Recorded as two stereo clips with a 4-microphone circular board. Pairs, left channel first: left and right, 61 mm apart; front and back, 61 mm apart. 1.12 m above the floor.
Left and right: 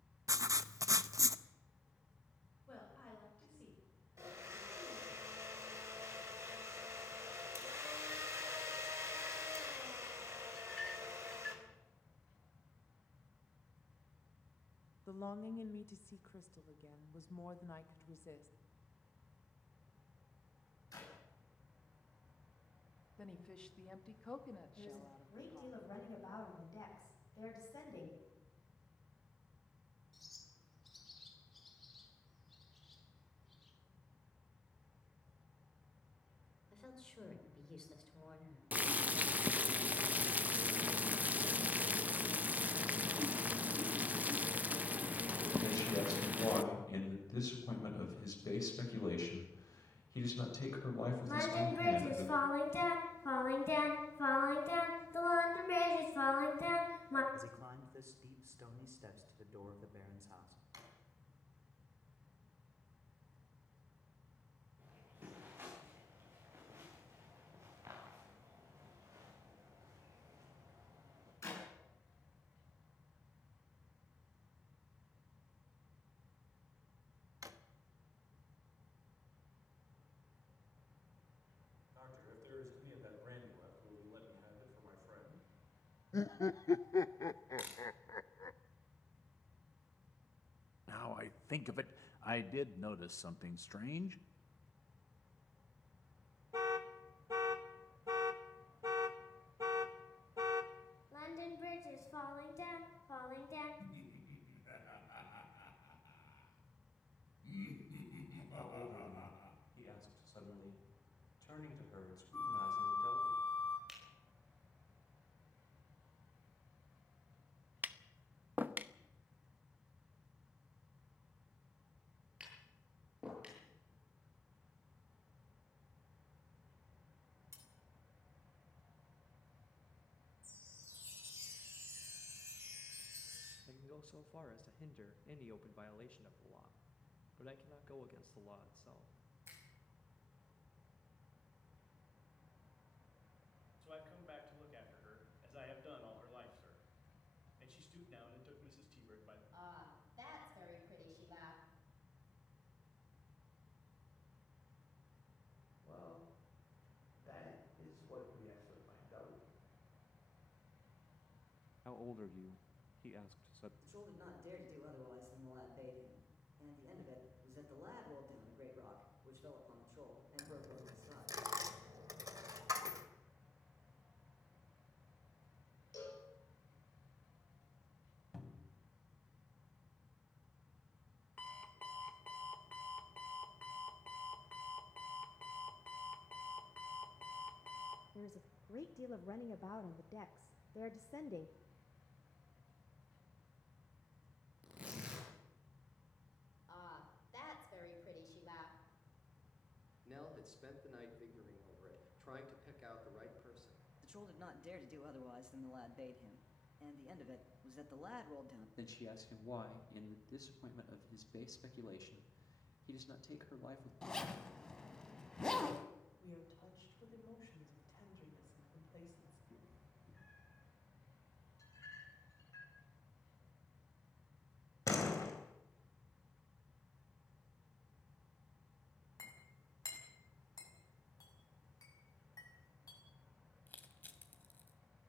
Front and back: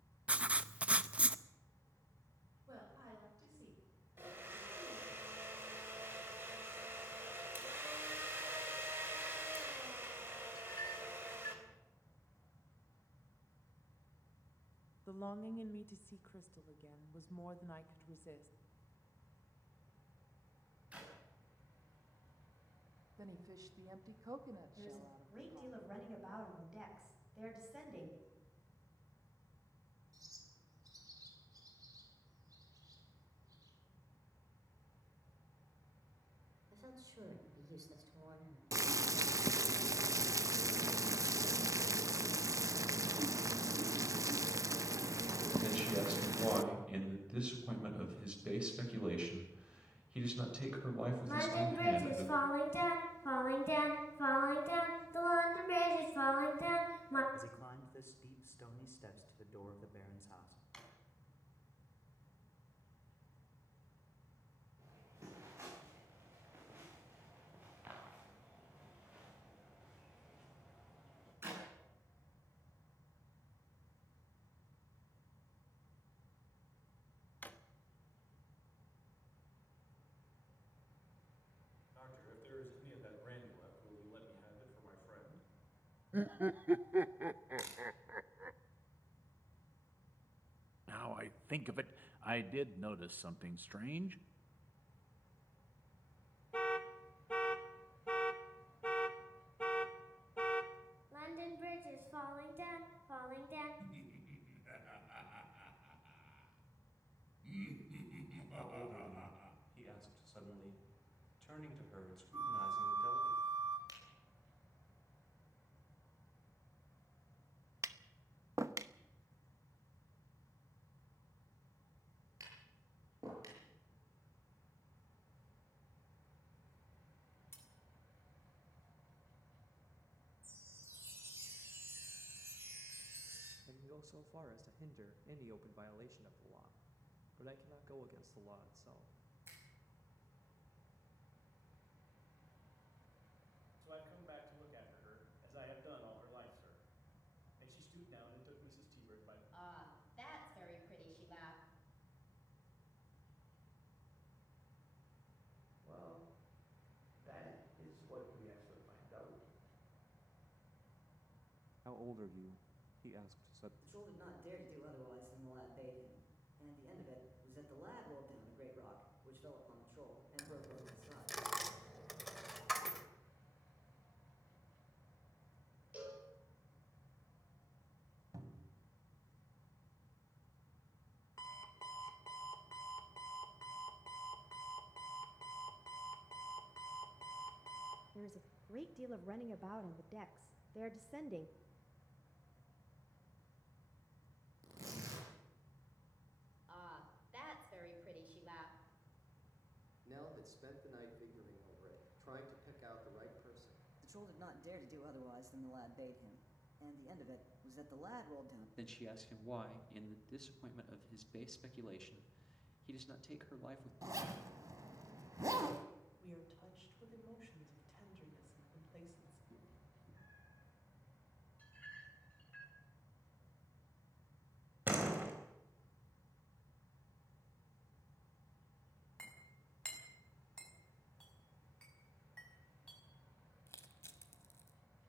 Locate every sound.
0.3 s writing: 115° right, 0.6 m
2.7 s a woman speaking: 160° left, 6.5 m
4.2 s a blender: 130° right, 3.5 m
10.6 s a clink: 5° left, 1.3 m
15.1 s a woman speaking: 50° left, 1.4 m
20.9 s a clap: 110° left, 8 m
23.2 s a woman speaking: 165° left, 2.0 m
24.8 s a woman speaking: 100° left, 6.5 m
30.1 s a bird: straight behind, 4 m
36.7 s a woman speaking: 170° left, 4 m
38.7 s boiling: 155° right, 0.6 m
45.6 s a man speaking: 105° left, 7 m
51.3 s singing: 50° left, 4.5 m
57.3 s a man speaking: 50° right, 3 m
60.7 s a drawer: 80° right, 3.5 m
64.8 s footsteps: 145° right, 8.5 m; by 71.3 s 100° right, 10.5 m
71.4 s a clap: 130° left, 8.5 m
77.4 s a drawer: 60° right, 1.0 m
82.0 s a man speaking: 60° right, 6 m
86.1 s laughter: 120° left, 0.5 m
87.6 s a camera shutter: 145° right, 3 m
90.9 s a man speaking: 120° left, 0.8 m
96.5 s an alarm: 70° right, 1.6 m
101.1 s singing: 125° left, 3 m
103.8 s laughter: 100° left, 5.5 m
108.6 s a man speaking: 85° left, 7 m
112.3 s a flute: 150° left, 2.5 m
113.9 s a finger snap: 175° right, 5 m
117.8 s tapping: 150° right, 0.8 m
122.4 s tapping: 160° right, 8.5 m
127.5 s cutlery clinking: 55° right, 4.5 m
130.4 s a chime: 135° right, 4.5 m
133.7 s a man speaking: 160° left, 1.3 m
139.5 s a finger snap: 135° right, 7.5 m
143.8 s a man speaking: 165° right, 4.5 m
149.5 s a woman speaking: 75° right, 8 m
155.8 s a man speaking: 125° left, 5 m
161.8 s a man speaking: 155° left, 0.6 m
163.8 s a man speaking: 130° right, 4 m
170.4 s a dropped coin: 90° right, 1.8 m
175.9 s a cowbell: 115° left, 8 m
178.3 s a cupboard door: straight behind, 2 m
181.4 s an alarm clock: 25° left, 2.5 m
188.2 s a woman speaking: 90° left, 0.8 m
194.6 s tearing paper: 155° right, 6.5 m
196.7 s a woman speaking: 110° left, 4 m
200.1 s a man speaking: 165° right, 4 m
204.0 s a man speaking: 165° right, 2 m
208.8 s a man speaking: 80° left, 2.5 m
214.0 s a zipper: 170° left, 2.0 m
216.2 s a woman speaking: 95° left, 6.5 m
219.5 s a cat meowing: 170° left, 8 m
221.6 s a clink: 65° left, 9 m
224.9 s a door slam: 120° left, 4 m
229.2 s a clink: 75° left, 5.5 m
233.7 s crushing: 35° left, 1.7 m